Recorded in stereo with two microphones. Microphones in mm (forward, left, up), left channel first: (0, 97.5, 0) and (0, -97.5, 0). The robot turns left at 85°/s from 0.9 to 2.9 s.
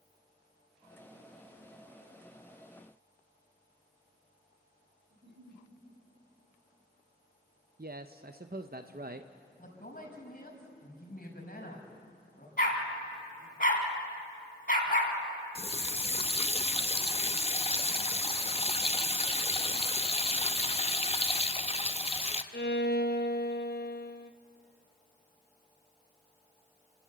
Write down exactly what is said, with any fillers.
Yes, I suppose that's right. Let go my two hands and give me a banana.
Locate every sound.
5.1 s a giggle: 65° right (ahead or behind), 6 m
7.8 s a man speaking: 50° right (ahead or behind), 0.6 m
9.6 s a woman speaking: 50° left (ahead or behind), 5 m
12.6 s a dog barking: 45° left (ahead or behind), 3 m
15.6 s a running tap: 30° left (ahead or behind), 0.6 m
22.5 s a violin: 60° left (ahead or behind), 0.6 m